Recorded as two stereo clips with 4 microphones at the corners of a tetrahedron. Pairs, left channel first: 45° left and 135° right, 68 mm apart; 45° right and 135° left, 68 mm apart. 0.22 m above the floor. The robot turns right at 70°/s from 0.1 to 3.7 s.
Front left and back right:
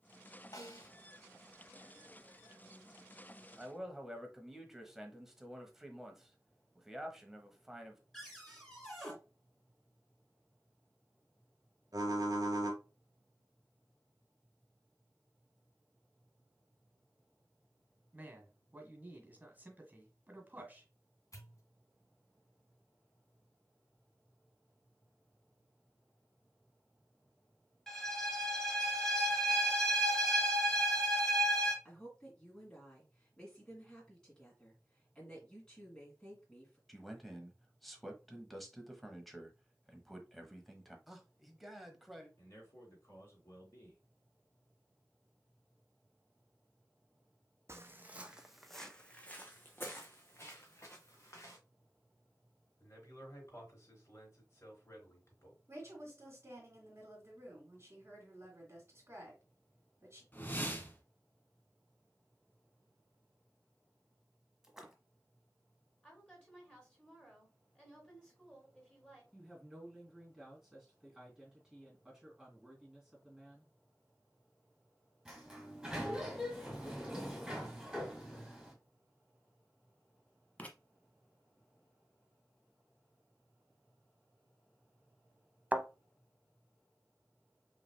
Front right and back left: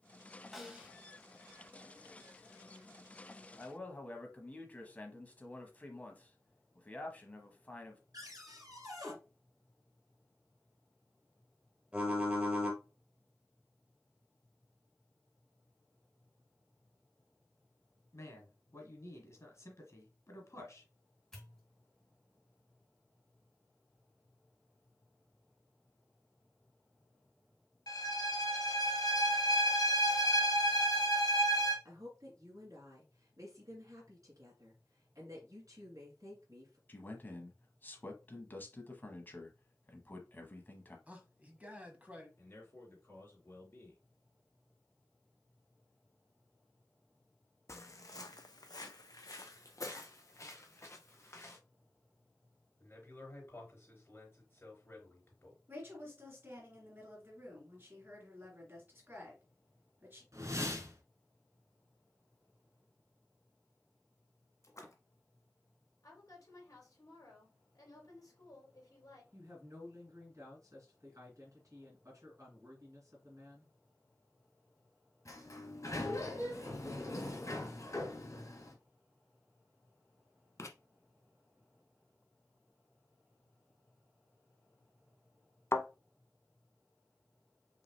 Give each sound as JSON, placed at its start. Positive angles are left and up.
{"t": 0.5, "sound": "a snare drum", "azimuth_deg": 50, "distance_m": 1.4}
{"t": 3.6, "sound": "a man speaking", "azimuth_deg": -65, "distance_m": 1.0}
{"t": 8.1, "sound": "a cupboard door", "azimuth_deg": 130, "distance_m": 2.5}
{"t": 11.9, "sound": "typing on a keyboard", "azimuth_deg": -155, "distance_m": 1.3}
{"t": 18.1, "sound": "a man speaking", "azimuth_deg": -70, "distance_m": 1.7}
{"t": 21.3, "sound": "a pop", "azimuth_deg": 35, "distance_m": 2.5}
{"t": 27.9, "sound": "a violin", "azimuth_deg": -40, "distance_m": 1.3}
{"t": 31.9, "sound": "a woman speaking", "azimuth_deg": 125, "distance_m": 2.0}
{"t": 36.9, "sound": "a man speaking", "azimuth_deg": -40, "distance_m": 1.1}
{"t": 41.1, "sound": "a man speaking", "azimuth_deg": 140, "distance_m": 1.1}
{"t": 42.4, "sound": "a man speaking", "azimuth_deg": 0, "distance_m": 3.5}
{"t": 47.7, "sound": "footsteps", "azimuth_deg": -85, "distance_m": 0.7}
{"t": 52.8, "sound": "a man speaking", "azimuth_deg": 5, "distance_m": 3.5}
{"t": 55.7, "sound": "a woman speaking", "azimuth_deg": -175, "distance_m": 2.5}
{"t": 60.3, "sound": "a whoosh", "azimuth_deg": 105, "distance_m": 1.0}
{"t": 64.6, "sound": "a splash", "azimuth_deg": -50, "distance_m": 1.1}
{"t": 66.0, "sound": "a woman speaking", "azimuth_deg": -30, "distance_m": 3.0}
{"t": 69.3, "sound": "a woman speaking", "azimuth_deg": 145, "distance_m": 2.5}
{"t": 75.2, "sound": "a sliding door", "azimuth_deg": -50, "distance_m": 2.5}
{"t": 80.6, "sound": "writing", "azimuth_deg": -20, "distance_m": 0.8}
{"t": 85.7, "sound": "a thud", "azimuth_deg": -70, "distance_m": 0.6}